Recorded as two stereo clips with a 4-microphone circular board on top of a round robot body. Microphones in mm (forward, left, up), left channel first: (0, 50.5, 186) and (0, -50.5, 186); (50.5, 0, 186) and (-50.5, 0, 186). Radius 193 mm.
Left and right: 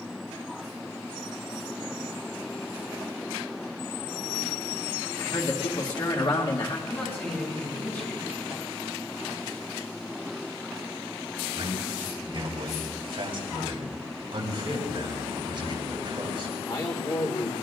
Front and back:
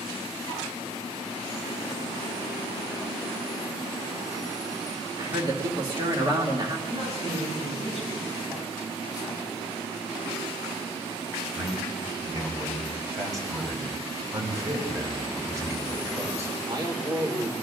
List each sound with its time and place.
5.2 s a man speaking: 130° left, 2.5 m
6.9 s a man speaking: 165° left, 8 m
11.6 s a man speaking: 125° right, 4.5 m
16.6 s a man speaking: 135° left, 2 m